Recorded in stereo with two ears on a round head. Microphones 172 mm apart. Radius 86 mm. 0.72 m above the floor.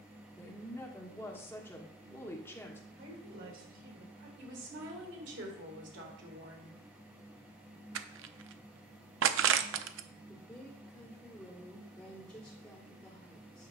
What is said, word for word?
They never was such a bully gent. I realized he, he was smiling and cheerful, was Doctor Warren. The big country road ran just back of the house.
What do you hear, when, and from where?
0.4 s a woman speaking: 10° left (ahead or behind), 1.3 m
3.0 s a woman speaking: 75° right (ahead or behind), 2.5 m
4.4 s a woman speaking: 65° right (ahead or behind), 2.5 m
8.0 s crushing: 70° right (ahead or behind), 0.5 m
10.3 s a woman speaking: 15° left (ahead or behind), 1.7 m